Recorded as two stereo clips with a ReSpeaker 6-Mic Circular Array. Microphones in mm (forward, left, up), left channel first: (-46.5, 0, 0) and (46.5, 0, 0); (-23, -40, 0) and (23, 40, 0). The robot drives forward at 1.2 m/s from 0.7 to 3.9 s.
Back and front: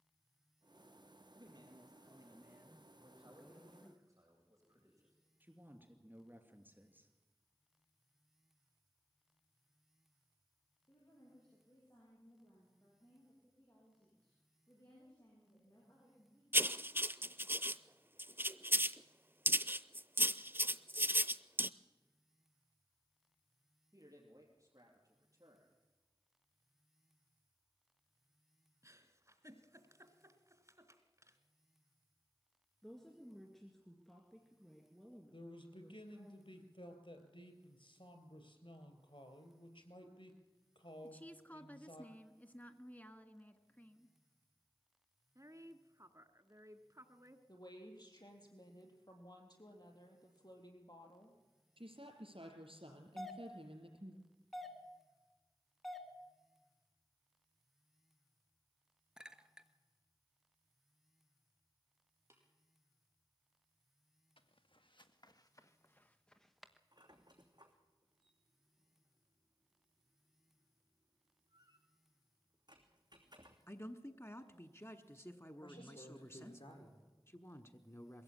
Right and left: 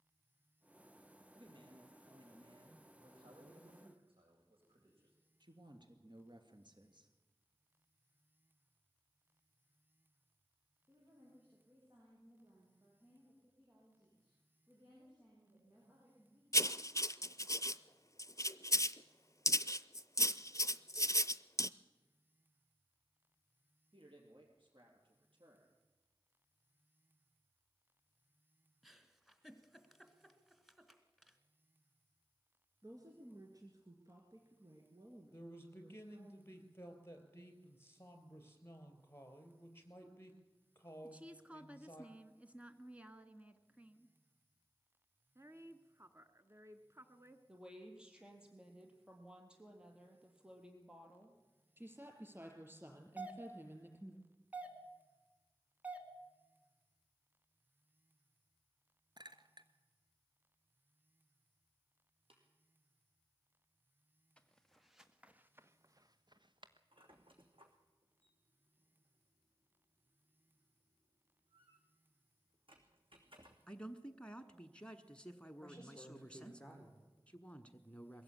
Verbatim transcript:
Every man was calling a man. Mortality infantile was prodigious. She wanted no references. We would relinquish the three signs in the blank for a payment of fifty dollars each, with the understanding that no other Peter didn't wait for Scrapper to return. Those are the merchants who thought they could write well. There was beginning to be felt that deep and sombrous melancholy, which might be called... The cheese called by this name is not in reality made of cream. Very proper, very proper way. The waves transmitted from one to another, the floating bottle. She sat beside her son and fed him in the... Con- I don't think I ought to be judged as if I were in my sober senses. She wanted no reference.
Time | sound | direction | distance
1.3 | a man speaking | 35° left | 3 m
3.0 | a man speaking | 50° left | 8 m
5.4 | a woman speaking | 65° left | 2.5 m
10.9 | a woman speaking | 125° left | 8.5 m
16.5 | writing | 65° right | 0.6 m
23.9 | a man speaking | 50° left | 3.5 m
28.8 | a giggle | 25° right | 1.4 m
32.8 | a woman speaking | 95° left | 2 m
35.3 | a man speaking | straight behind | 3.5 m
41.0 | a woman speaking | 125° left | 1.5 m
45.4 | a woman speaking | 25° left | 1.3 m
47.5 | a woman speaking | 140° left | 3.5 m
51.8 | a woman speaking | 5° right | 3.5 m
53.2 | a doorbell | 100° left | 1.5 m
59.2 | a clink | 80° left | 1.1 m
62.3 | tapping | 60° left | 4.5 m
64.4 | footsteps | 160° left | 1.9 m
66.9 | a squeak | 40° left | 3 m
73.7 | a man speaking | 170° left | 1.1 m
75.6 | a man speaking | 160° left | 7.5 m
77.3 | a woman speaking | straight behind | 1.3 m